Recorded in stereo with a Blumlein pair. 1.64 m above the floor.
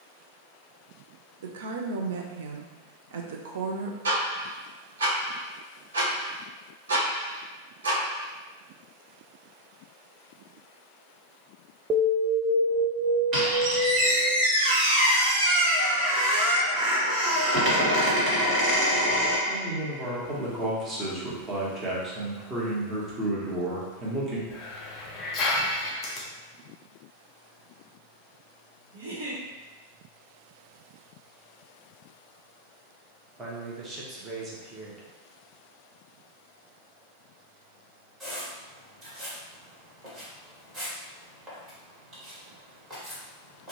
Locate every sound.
1.4 s a woman speaking: 60° right, 0.5 m
4.0 s ticking: 65° right, 1.2 m
11.9 s an alarm: 20° right, 0.6 m
13.3 s a squeak: 30° right, 1.6 m
19.5 s a man speaking: 20° right, 1.3 m
24.5 s a hiss: 30° left, 0.7 m
26.0 s a finger snap: 25° left, 1.0 m
28.9 s a giggle: 55° right, 1.2 m
33.4 s a man speaking: 20° right, 0.9 m
38.2 s a squeak: 20° right, 1.5 m